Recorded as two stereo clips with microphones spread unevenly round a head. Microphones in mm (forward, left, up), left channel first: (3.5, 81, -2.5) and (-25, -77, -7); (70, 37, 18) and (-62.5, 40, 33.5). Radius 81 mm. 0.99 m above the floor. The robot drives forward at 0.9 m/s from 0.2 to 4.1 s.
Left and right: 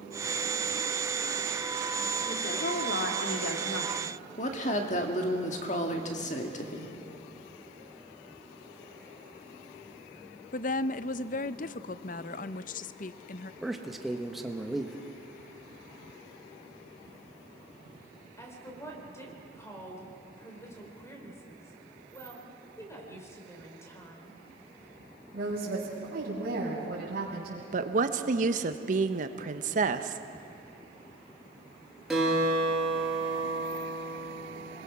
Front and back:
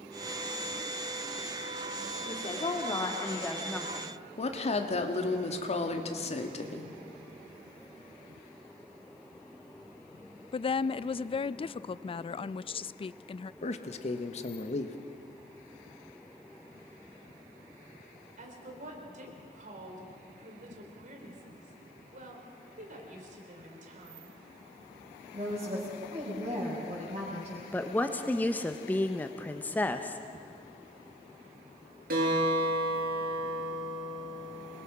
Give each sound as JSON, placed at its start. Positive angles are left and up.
{"t": 2.2, "sound": "a woman speaking", "azimuth_deg": 45, "distance_m": 2.5}
{"t": 4.4, "sound": "a woman speaking", "azimuth_deg": 35, "distance_m": 2.0}
{"t": 10.5, "sound": "a woman speaking", "azimuth_deg": 40, "distance_m": 0.5}
{"t": 13.6, "sound": "a man speaking", "azimuth_deg": -10, "distance_m": 1.4}
{"t": 18.4, "sound": "a woman speaking", "azimuth_deg": 155, "distance_m": 4.0}
{"t": 25.3, "sound": "a woman speaking", "azimuth_deg": -130, "distance_m": 5.0}
{"t": 27.7, "sound": "a woman speaking", "azimuth_deg": -75, "distance_m": 1.1}
{"t": 32.1, "sound": "a guitar", "azimuth_deg": 170, "distance_m": 8.0}